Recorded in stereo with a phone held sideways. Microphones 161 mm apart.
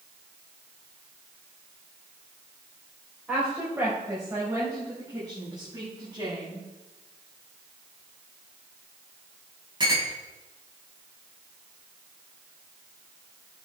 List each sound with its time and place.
3.3 s a woman speaking: 10° right (ahead or behind), 3 m; by 6.6 s 30° right (ahead or behind), 5.5 m
9.8 s a clink: 30° right (ahead or behind), 4.5 m